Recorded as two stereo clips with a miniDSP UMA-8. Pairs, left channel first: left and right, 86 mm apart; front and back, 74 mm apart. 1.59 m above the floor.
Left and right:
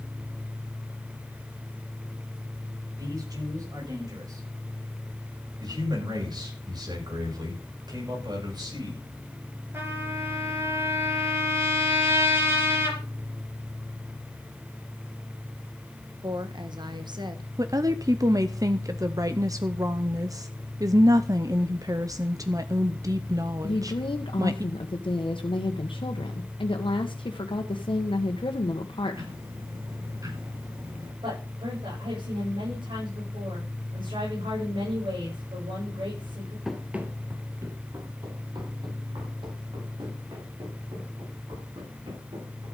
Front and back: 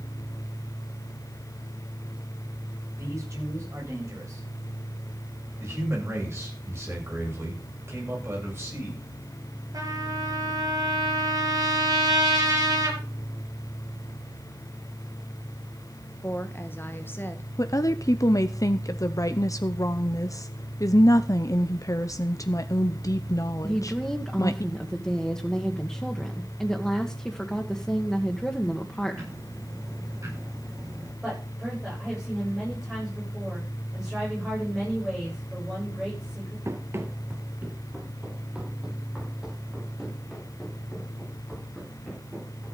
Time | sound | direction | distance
3.0 | a man speaking | 130° right | 7 m
5.6 | a man speaking | 125° right | 8.5 m
9.7 | a trumpet | 150° right | 6 m
16.2 | a woman speaking | 60° right | 1.4 m
17.6 | a woman speaking | 45° right | 0.7 m
23.6 | a woman speaking | 80° left | 1.5 m
29.1 | ticking | 135° right | 7.5 m
31.2 | a woman speaking | 100° right | 9 m
36.6 | running footsteps | 175° right | 1.9 m